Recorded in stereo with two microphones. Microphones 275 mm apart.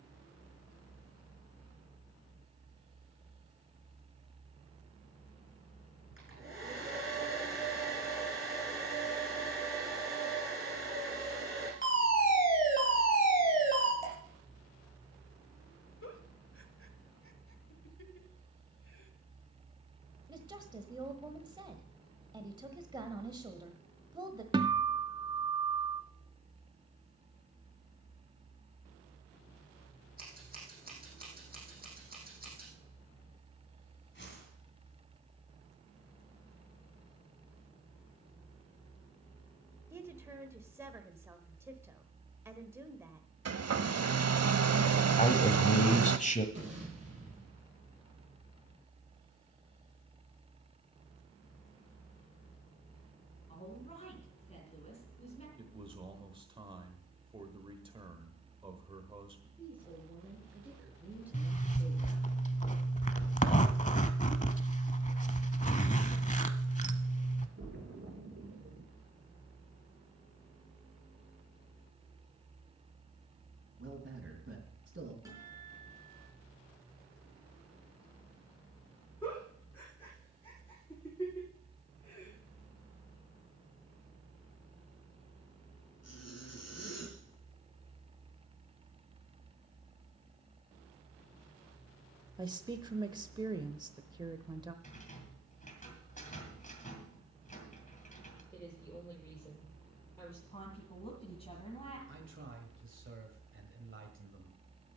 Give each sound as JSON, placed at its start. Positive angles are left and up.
{"t": 6.2, "sound": "a hair dryer", "side_deg": -45, "distance_m": 6.0}
{"t": 11.8, "sound": "a fire alarm", "side_deg": 30, "distance_m": 3.5}
{"t": 14.0, "sound": "dripping", "side_deg": 10, "distance_m": 3.5}
{"t": 16.0, "sound": "a giggle", "side_deg": 50, "distance_m": 1.2}
{"t": 20.3, "sound": "a woman speaking", "side_deg": -15, "distance_m": 1.4}
{"t": 24.5, "sound": "a guitar", "side_deg": -15, "distance_m": 0.7}
{"t": 30.2, "sound": "scissors", "side_deg": -35, "distance_m": 5.5}
{"t": 34.1, "sound": "a whoosh", "side_deg": 40, "distance_m": 3.0}
{"t": 39.9, "sound": "a woman speaking", "side_deg": -10, "distance_m": 1.2}
{"t": 43.5, "sound": "a hair dryer", "side_deg": -65, "distance_m": 0.6}
{"t": 45.2, "sound": "a man speaking", "side_deg": 25, "distance_m": 1.3}
{"t": 46.5, "sound": "an explosion", "side_deg": -25, "distance_m": 6.0}
{"t": 53.5, "sound": "a woman speaking", "side_deg": 25, "distance_m": 4.5}
{"t": 55.6, "sound": "a man speaking", "side_deg": -20, "distance_m": 1.4}
{"t": 59.6, "sound": "a woman speaking", "side_deg": -5, "distance_m": 5.5}
{"t": 61.3, "sound": "a zipper", "side_deg": 25, "distance_m": 0.7}
{"t": 67.6, "sound": "a splash", "side_deg": -45, "distance_m": 4.0}
{"t": 73.8, "sound": "a man speaking", "side_deg": -45, "distance_m": 2.5}
{"t": 75.2, "sound": "a guitar", "side_deg": -10, "distance_m": 5.0}
{"t": 79.2, "sound": "a giggle", "side_deg": 10, "distance_m": 9.0}
{"t": 86.0, "sound": "a zipper", "side_deg": 65, "distance_m": 4.0}
{"t": 92.4, "sound": "a woman speaking", "side_deg": -15, "distance_m": 0.9}
{"t": 94.8, "sound": "a rattle", "side_deg": 30, "distance_m": 2.5}
{"t": 98.5, "sound": "a woman speaking", "side_deg": 10, "distance_m": 9.5}
{"t": 100.5, "sound": "a woman speaking", "side_deg": 20, "distance_m": 2.0}
{"t": 102.1, "sound": "a man speaking", "side_deg": -45, "distance_m": 1.8}